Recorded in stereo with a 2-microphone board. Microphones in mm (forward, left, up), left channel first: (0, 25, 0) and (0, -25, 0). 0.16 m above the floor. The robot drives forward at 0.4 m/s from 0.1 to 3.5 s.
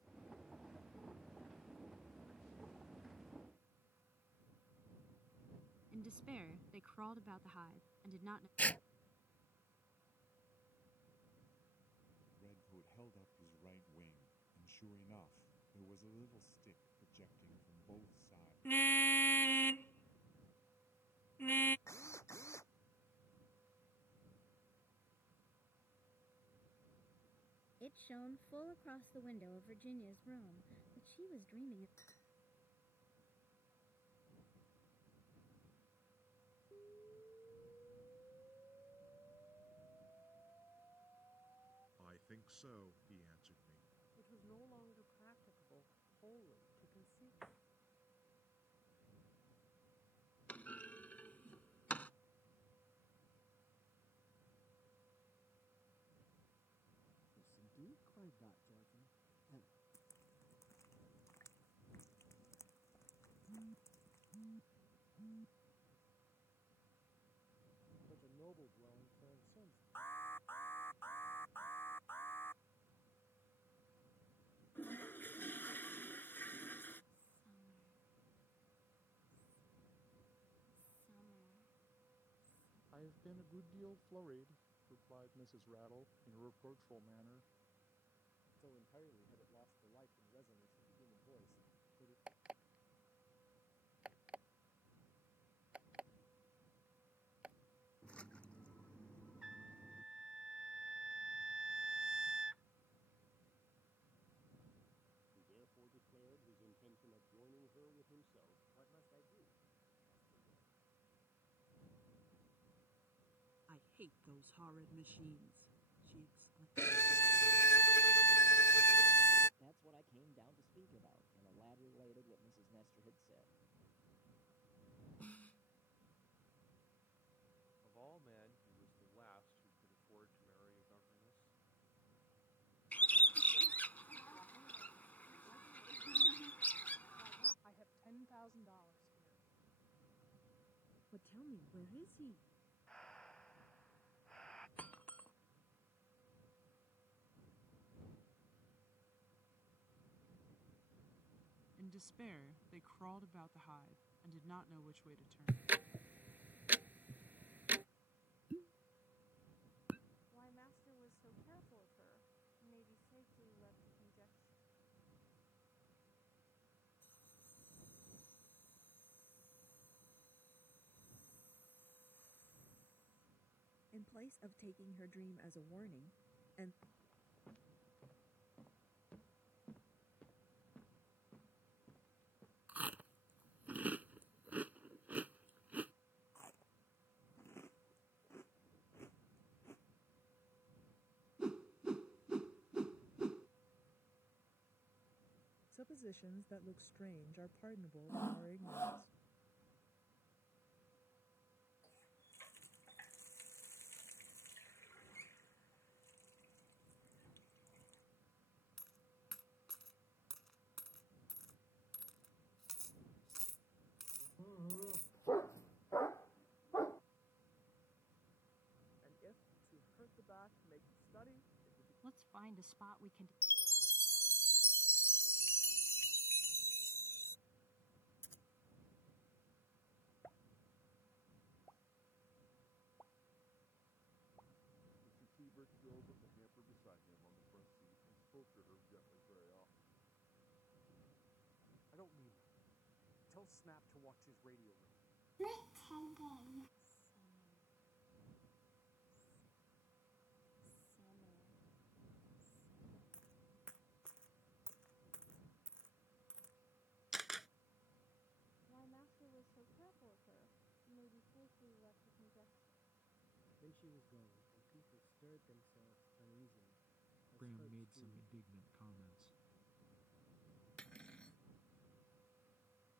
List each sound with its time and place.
5.9 s a woman speaking: 25° right (ahead or behind)
8.6 s tearing paper: 30° left (ahead or behind)
12.4 s a man speaking: 70° left (ahead or behind)
18.6 s a car horn: 50° left (ahead or behind)
21.9 s a drill: 75° left (ahead or behind)
27.8 s a woman speaking: 35° left (ahead or behind)
32.0 s a clink: 80° left
36.7 s an explosion: 55° left (ahead or behind)
42.0 s a man speaking: 10° right (ahead or behind)
44.2 s a woman speaking: 75° left (ahead or behind)
47.4 s a door slam: 10° left (ahead or behind)
50.5 s a clunk: 35° left (ahead or behind)
57.4 s a man speaking: 65° left (ahead or behind)
59.9 s dripping: 80° left
63.5 s a phone buzzing: 80° left
68.1 s a man speaking: 60° left (ahead or behind)
70.0 s an alarm: 50° left (ahead or behind)
74.8 s a toilet flushing: 45° left (ahead or behind)
77.1 s whispering: 30° left (ahead or behind)
82.9 s a man speaking: centre (ahead or behind)
88.6 s a man speaking: 75° left (ahead or behind)
92.3 s an alarm clock: 30° right (ahead or behind)
98.0 s a splash: 25° left (ahead or behind)
99.4 s a trumpet: 15° right (ahead or behind)
105.3 s a man speaking: 5° right (ahead or behind)
108.7 s a man speaking: 70° left (ahead or behind)
113.7 s a woman speaking: 40° right (ahead or behind)
116.8 s a violin: 70° left (ahead or behind)
119.6 s a man speaking: 5° right (ahead or behind)
125.2 s a snare drum: 35° left (ahead or behind)
127.8 s a man speaking: 30° left (ahead or behind)
132.9 s a bird: 35° left (ahead or behind)
137.6 s a woman speaking: 15° left (ahead or behind)
141.1 s a woman speaking: 50° left (ahead or behind)
142.9 s breathing: 15° left (ahead or behind)
144.8 s breaking glass: 30° left (ahead or behind)
151.8 s a woman speaking: 10° right (ahead or behind)
155.5 s ticking: 40° right (ahead or behind)
158.5 s a pop: 35° right (ahead or behind)
160.3 s a woman speaking: 65° left (ahead or behind)
167.0 s laughter: 45° left (ahead or behind)
173.9 s a woman speaking: 55° left (ahead or behind)
176.8 s footsteps: 25° left (ahead or behind); by 182.6 s 30° left (ahead or behind)
182.7 s chewing: 35° right (ahead or behind)
186.3 s chewing: 65° left (ahead or behind)
191.4 s a whoosh: 20° right (ahead or behind)
195.7 s a woman speaking: 60° left (ahead or behind)
198.1 s sawing: 65° left (ahead or behind)
201.8 s a running tap: 75° left (ahead or behind)
208.8 s a dropped coin: 5° left (ahead or behind)
214.4 s a dog barking: 85° left
219.0 s a woman speaking: 45° left (ahead or behind)
222.0 s a woman speaking: 25° right (ahead or behind)
223.4 s a chime: 70° left (ahead or behind)
228.2 s scissors: 55° left (ahead or behind)
230.2 s a pop: 50° left (ahead or behind)
235.0 s a man speaking: 75° left (ahead or behind)
241.9 s a man speaking: 80° left
245.4 s a child speaking: 10° right (ahead or behind)
246.8 s whispering: 50° left (ahead or behind)
253.1 s a dropped coin: 20° left (ahead or behind)
257.1 s a camera shutter: 10° right (ahead or behind)
258.7 s a woman speaking: 65° left (ahead or behind)
263.6 s a man speaking: 35° left (ahead or behind)
267.4 s a man speaking: 20° right (ahead or behind)
270.8 s cutlery clinking: 20° left (ahead or behind)